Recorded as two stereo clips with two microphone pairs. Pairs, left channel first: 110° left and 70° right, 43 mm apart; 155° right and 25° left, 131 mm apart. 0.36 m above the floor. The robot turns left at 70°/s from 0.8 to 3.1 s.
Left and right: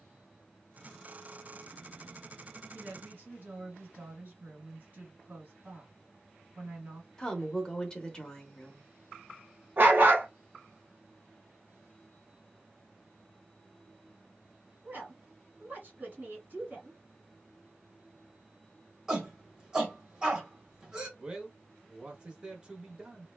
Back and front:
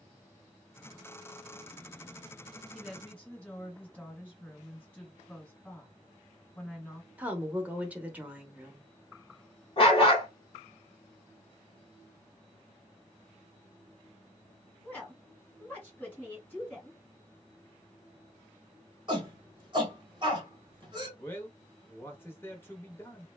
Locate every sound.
2.7 s a woman speaking: 60° right, 1.8 m; by 7.1 s 85° right, 1.8 m
7.2 s a woman speaking: 75° left, 0.8 m
9.8 s a dog barking: 110° right, 0.9 m
14.8 s a woman speaking: 85° right, 1.9 m
19.1 s a shout: straight ahead, 1.6 m
21.2 s a man speaking: 105° right, 0.8 m